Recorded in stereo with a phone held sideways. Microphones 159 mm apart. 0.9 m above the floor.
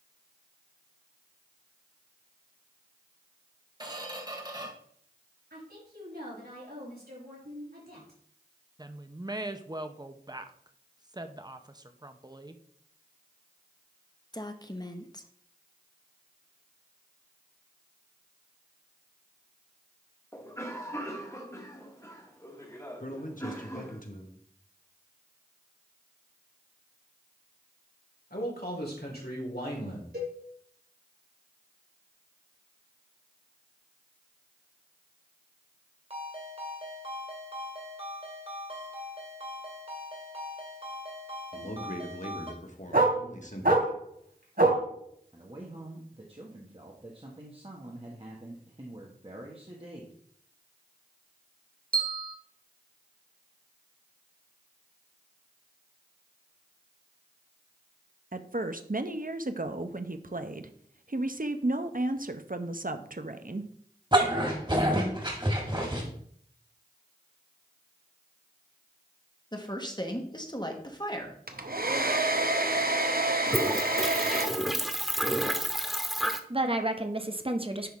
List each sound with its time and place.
3.8 s a squeak: 25° right (ahead or behind), 1.4 m
5.5 s a woman speaking: 80° right, 5 m
8.8 s a woman speaking: 25° right (ahead or behind), 0.6 m
14.3 s a woman speaking: 25° left (ahead or behind), 0.8 m
20.3 s a cough: 20° left (ahead or behind), 1.4 m
23.0 s a man speaking: 55° left (ahead or behind), 1.3 m
28.3 s a man speaking: 80° left, 3 m
30.1 s a cowbell: 80° right, 4.5 m
36.1 s a ringtone: 40° right (ahead or behind), 2 m
41.5 s a man speaking: 50° left (ahead or behind), 1.2 m
42.9 s a dog barking: 70° right (ahead or behind), 2 m
45.3 s a man speaking: 35° right (ahead or behind), 1.2 m
51.9 s a bell: 65° right (ahead or behind), 0.9 m
58.3 s a woman speaking: 60° right (ahead or behind), 0.6 m
64.1 s a dog barking: 30° right (ahead or behind), 1.8 m
69.5 s a woman speaking: 25° left (ahead or behind), 1.3 m
71.5 s a hair dryer: 70° right (ahead or behind), 0.8 m
73.5 s a toilet flushing: centre (ahead or behind), 0.7 m
76.5 s a woman speaking: 35° right (ahead or behind), 0.8 m